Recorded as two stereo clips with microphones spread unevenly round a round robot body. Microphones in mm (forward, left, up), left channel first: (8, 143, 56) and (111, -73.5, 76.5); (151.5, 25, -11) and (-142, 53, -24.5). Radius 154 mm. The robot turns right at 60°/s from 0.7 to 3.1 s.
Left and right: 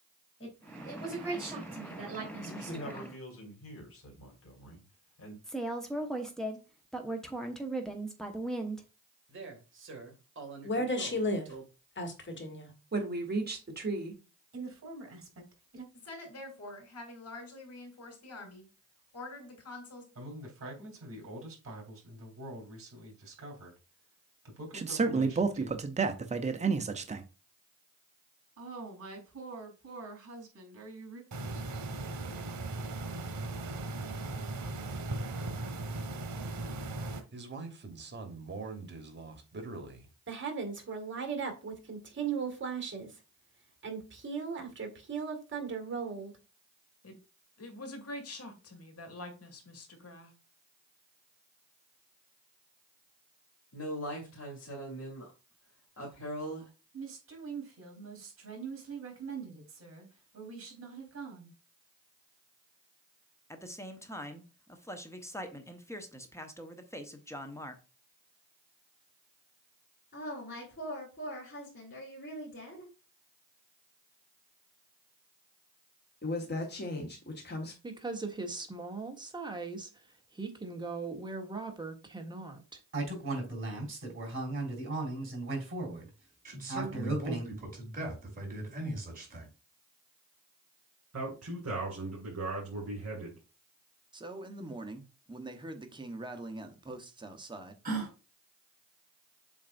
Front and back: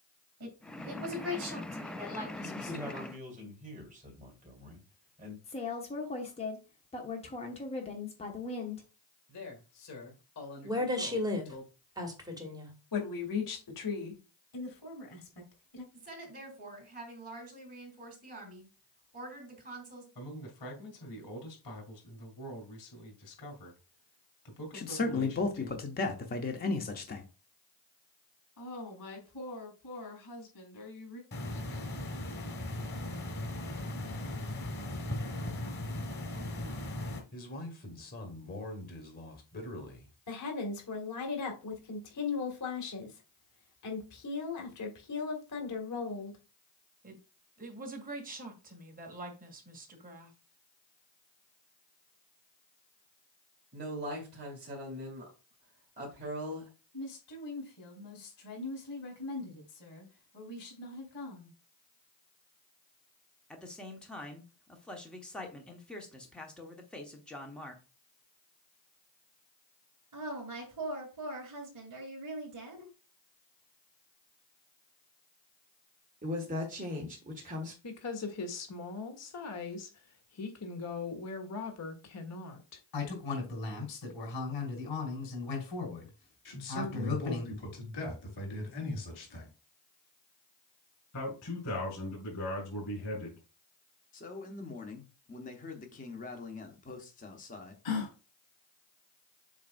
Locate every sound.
0.4 s a woman speaking: straight behind, 3 m; by 3.1 s 35° right, 3 m
2.4 s a man speaking: 70° left, 2.5 m; by 5.3 s 110° left, 2.5 m
5.4 s a woman speaking: 40° left, 1.0 m
9.3 s a man speaking: 35° right, 2.5 m
10.6 s a woman speaking: 100° left, 1.9 m
12.9 s a woman speaking: 20° right, 2.5 m
14.5 s a woman speaking: 35° right, 3.5 m
15.9 s a woman speaking: 115° left, 3 m
20.1 s a man speaking: 35° right, 3 m
24.7 s a man speaking: 25° right, 0.7 m
28.6 s a woman speaking: 40° right, 4 m
31.3 s a hiss: 65° right, 1.1 m
37.3 s a man speaking: 55° right, 1.5 m
40.3 s a woman speaking: 30° right, 2 m
47.0 s a woman speaking: 115° left, 1.8 m
53.7 s a man speaking: 120° left, 2 m
56.9 s a woman speaking: 35° right, 3.5 m
63.5 s a man speaking: 85° left, 1.0 m
70.1 s a woman speaking: 160° left, 2.5 m
76.2 s a woman speaking: 120° left, 1.3 m
77.8 s a woman speaking: 5° left, 1.6 m
82.9 s a man speaking: 30° right, 4.5 m
86.5 s a man speaking: 15° right, 4 m
91.1 s a man speaking: 45° right, 3 m
94.1 s a man speaking: 10° right, 1.1 m
97.8 s a gasp: 15° right, 4 m